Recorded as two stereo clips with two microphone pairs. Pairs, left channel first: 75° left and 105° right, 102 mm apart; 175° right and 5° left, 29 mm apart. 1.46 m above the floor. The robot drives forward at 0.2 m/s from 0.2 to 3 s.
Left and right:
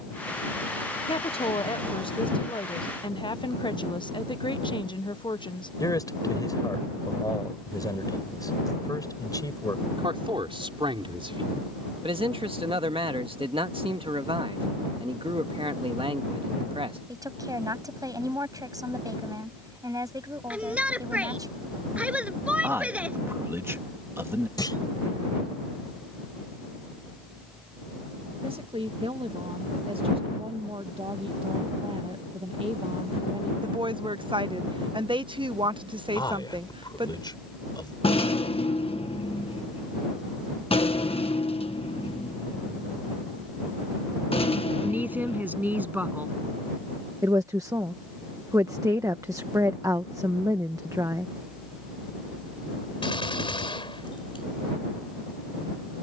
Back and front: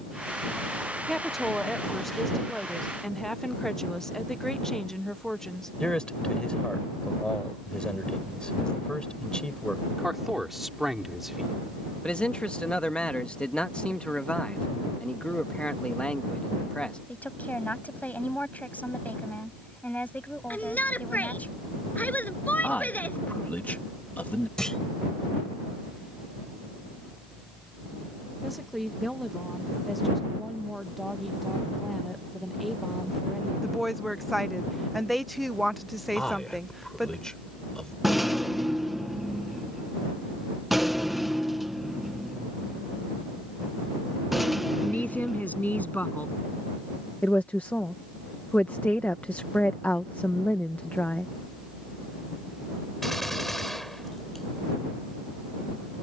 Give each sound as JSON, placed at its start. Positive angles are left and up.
{"t": 1.1, "sound": "a woman speaking", "azimuth_deg": 90}
{"t": 5.8, "sound": "a man speaking", "azimuth_deg": 125}
{"t": 10.0, "sound": "a man speaking", "azimuth_deg": -80}
{"t": 12.0, "sound": "a man speaking", "azimuth_deg": -130}
{"t": 17.1, "sound": "a woman speaking", "azimuth_deg": -160}
{"t": 20.5, "sound": "a shout", "azimuth_deg": 175}
{"t": 22.6, "sound": "a man speaking", "azimuth_deg": -175}
{"t": 24.6, "sound": "a clunk", "azimuth_deg": 120}
{"t": 28.4, "sound": "a woman speaking", "azimuth_deg": -85}
{"t": 33.6, "sound": "a woman speaking", "azimuth_deg": -90}
{"t": 36.1, "sound": "a man speaking", "azimuth_deg": 115}
{"t": 38.0, "sound": "a rattle", "azimuth_deg": 90}
{"t": 44.8, "sound": "a woman speaking", "azimuth_deg": 180}
{"t": 47.2, "sound": "a woman speaking", "azimuth_deg": -165}
{"t": 53.0, "sound": "a gunshot", "azimuth_deg": 100}